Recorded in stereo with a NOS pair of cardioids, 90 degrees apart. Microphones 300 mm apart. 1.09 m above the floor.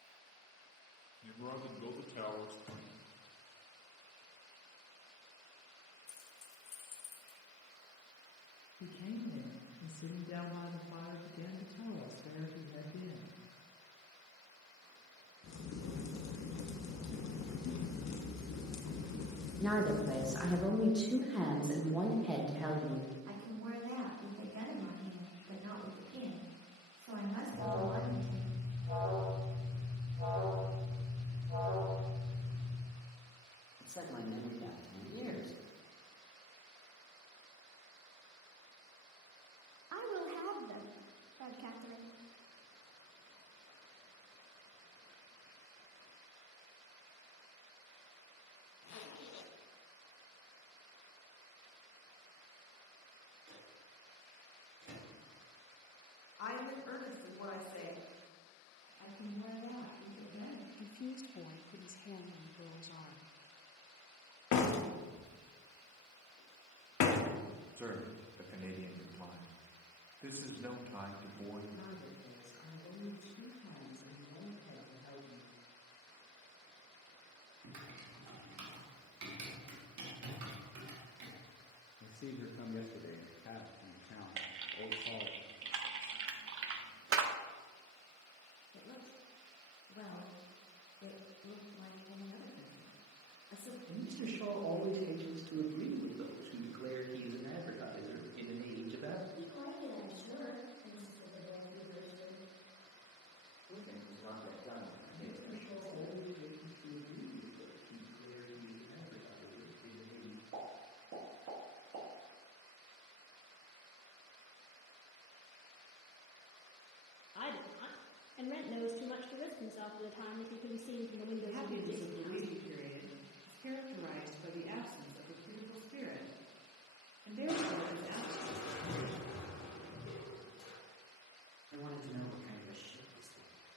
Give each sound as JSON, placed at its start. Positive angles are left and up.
{"t": 1.2, "sound": "a man speaking", "azimuth_deg": 25, "distance_m": 0.8}
{"t": 2.7, "sound": "a thud", "azimuth_deg": 10, "distance_m": 2.0}
{"t": 6.1, "sound": "keys jangling", "azimuth_deg": 50, "distance_m": 0.7}
{"t": 8.8, "sound": "a woman speaking", "azimuth_deg": 60, "distance_m": 0.8}
{"t": 15.4, "sound": "a crack", "azimuth_deg": 65, "distance_m": 0.9}
{"t": 19.6, "sound": "a woman speaking", "azimuth_deg": -5, "distance_m": 1.0}
{"t": 23.3, "sound": "a woman speaking", "azimuth_deg": -60, "distance_m": 2.0}
{"t": 27.5, "sound": "an alarm", "azimuth_deg": -30, "distance_m": 2.5}
{"t": 33.8, "sound": "a man speaking", "azimuth_deg": 15, "distance_m": 1.4}
{"t": 39.9, "sound": "a woman speaking", "azimuth_deg": -65, "distance_m": 0.9}
{"t": 48.8, "sound": "a zipper", "azimuth_deg": 70, "distance_m": 0.8}
{"t": 53.5, "sound": "a microwave", "azimuth_deg": -40, "distance_m": 2.5}
{"t": 56.4, "sound": "a woman speaking", "azimuth_deg": 55, "distance_m": 1.5}
{"t": 59.0, "sound": "a woman speaking", "azimuth_deg": 45, "distance_m": 1.8}
{"t": 60.7, "sound": "a woman speaking", "azimuth_deg": 30, "distance_m": 0.5}
{"t": 64.5, "sound": "a door slam", "azimuth_deg": 70, "distance_m": 0.8}
{"t": 67.8, "sound": "a man speaking", "azimuth_deg": -5, "distance_m": 1.3}
{"t": 71.7, "sound": "a woman speaking", "azimuth_deg": 45, "distance_m": 1.4}
{"t": 77.6, "sound": "typing on a keyboard", "azimuth_deg": -70, "distance_m": 1.9}
{"t": 82.0, "sound": "a man speaking", "azimuth_deg": 40, "distance_m": 0.7}
{"t": 84.4, "sound": "typing on a keyboard", "azimuth_deg": -45, "distance_m": 0.7}
{"t": 88.7, "sound": "a woman speaking", "azimuth_deg": 40, "distance_m": 1.0}
{"t": 93.9, "sound": "a man speaking", "azimuth_deg": -70, "distance_m": 1.1}
{"t": 99.3, "sound": "a woman speaking", "azimuth_deg": 70, "distance_m": 1.9}
{"t": 103.7, "sound": "a man speaking", "azimuth_deg": 15, "distance_m": 3.0}
{"t": 105.1, "sound": "a man speaking", "azimuth_deg": 50, "distance_m": 1.9}
{"t": 110.5, "sound": "a pop", "azimuth_deg": -70, "distance_m": 1.5}
{"t": 117.3, "sound": "a woman speaking", "azimuth_deg": 25, "distance_m": 0.7}
{"t": 121.4, "sound": "a woman speaking", "azimuth_deg": -30, "distance_m": 1.3}
{"t": 127.5, "sound": "crushing", "azimuth_deg": 65, "distance_m": 1.7}
{"t": 131.7, "sound": "a man speaking", "azimuth_deg": -50, "distance_m": 2.5}